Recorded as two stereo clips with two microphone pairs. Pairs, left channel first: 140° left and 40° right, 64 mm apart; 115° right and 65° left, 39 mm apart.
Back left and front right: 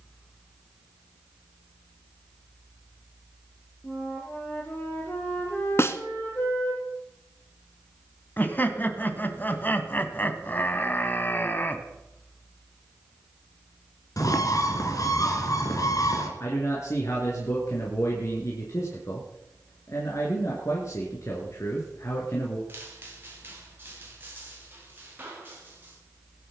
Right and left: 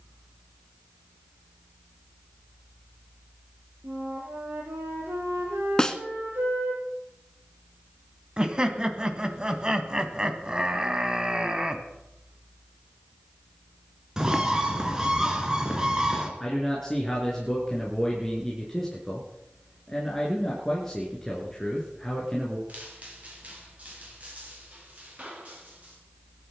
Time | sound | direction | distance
3.8 | a flute | 80° left | 3 m
5.8 | a snare drum | straight behind | 1.1 m
8.4 | laughter | 115° left | 1.7 m
14.2 | a bird | 140° left | 2 m
16.4 | a man speaking | 175° left | 3 m
22.7 | footsteps | 15° left | 5 m